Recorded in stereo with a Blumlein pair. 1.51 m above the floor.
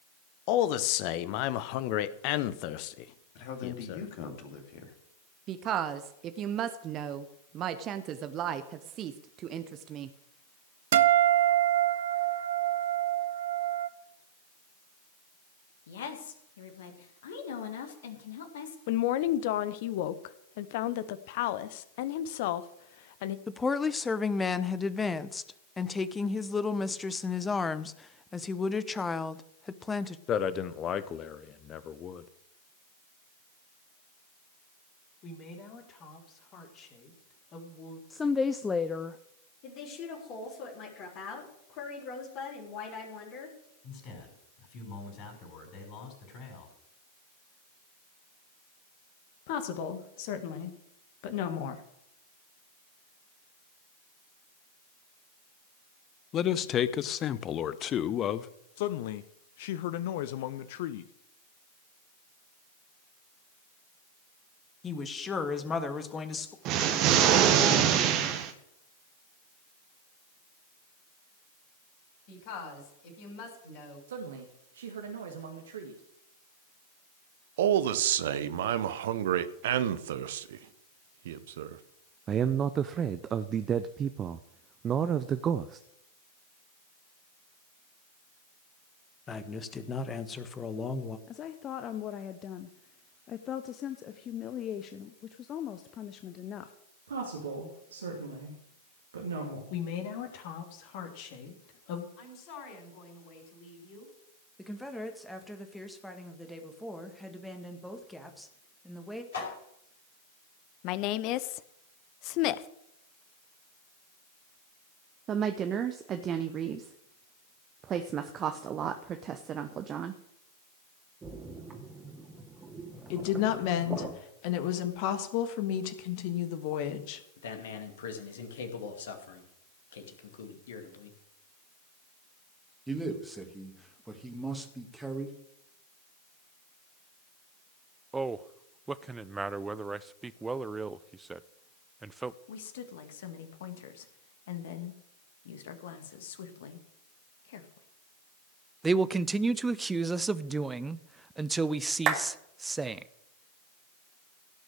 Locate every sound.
0.5 s a man speaking: 45° left, 0.9 m
3.4 s a man speaking: 50° left, 2.5 m
5.5 s a woman speaking: 30° right, 0.8 m
10.9 s a guitar: 60° right, 0.8 m
15.9 s a woman speaking: 60° left, 2 m
18.9 s a woman speaking: 50° left, 0.9 m
23.5 s a woman speaking: 15° left, 0.8 m
30.3 s a man speaking: 30° left, 1.0 m
35.2 s a woman speaking: 30° left, 3.5 m
38.1 s a woman speaking: 15° left, 0.6 m
39.6 s a woman speaking: 45° left, 4 m
43.8 s a man speaking: 40° left, 6 m
49.5 s a woman speaking: 50° left, 1.9 m
56.3 s a man speaking: 30° left, 0.8 m
58.8 s a man speaking: 55° left, 0.6 m
64.8 s a woman speaking: 20° left, 1.7 m
66.7 s an explosion: 40° right, 1.5 m
72.3 s a woman speaking: 50° left, 5.5 m
74.1 s a man speaking: 65° right, 1.7 m
77.6 s a man speaking: 60° right, 0.9 m
82.3 s a man speaking: 25° right, 0.6 m
89.3 s a man speaking: 20° left, 1.2 m
91.3 s a woman speaking: 30° left, 0.8 m
97.1 s a woman speaking: 70° right, 2.5 m
99.7 s a woman speaking: 50° left, 2.5 m
102.2 s a woman speaking: 45° left, 5.5 m
104.6 s a woman speaking: straight ahead, 2.0 m
109.3 s dishes clattering: 65° left, 5 m
110.8 s a woman speaking: 40° left, 0.6 m
115.3 s a woman speaking: 30° right, 0.8 m
121.2 s a splash: 15° right, 2.5 m
123.1 s a woman speaking: 45° left, 1.5 m
127.4 s a man speaking: 60° left, 2 m
132.9 s a man speaking: 5° right, 2 m
138.1 s a man speaking: 10° right, 0.6 m
142.5 s a woman speaking: 60° left, 1.5 m
148.8 s a man speaking: 10° right, 0.6 m
152.1 s a clap: 35° right, 1.8 m